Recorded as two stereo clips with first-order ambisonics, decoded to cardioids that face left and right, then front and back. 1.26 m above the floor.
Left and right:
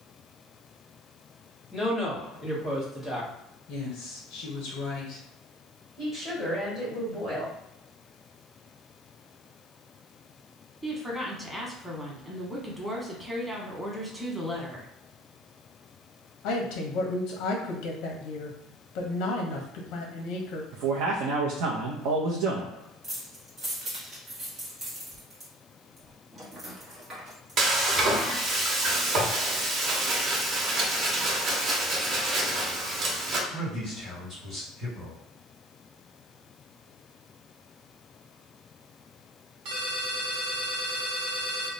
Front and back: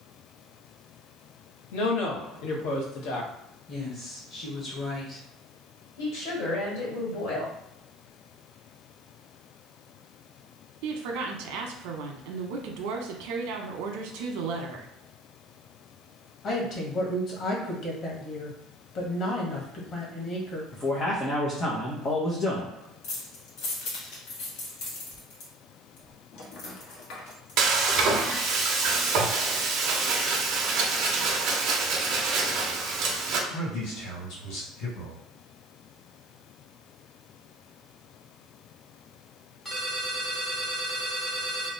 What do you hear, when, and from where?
1.7 s a woman speaking: straight ahead, 1.2 m
3.7 s a woman speaking: 55° left, 1.0 m
6.0 s a woman speaking: 5° left, 1.8 m
10.8 s a woman speaking: 170° right, 0.9 m
16.4 s a woman speaking: 55° left, 1.1 m
20.7 s a man speaking: 65° right, 0.7 m
23.0 s keys jangling: 20° right, 1.0 m
27.6 s frying: 140° right, 0.8 m
33.5 s a man speaking: straight ahead, 1.9 m
39.6 s a ringtone: 80° right, 1.3 m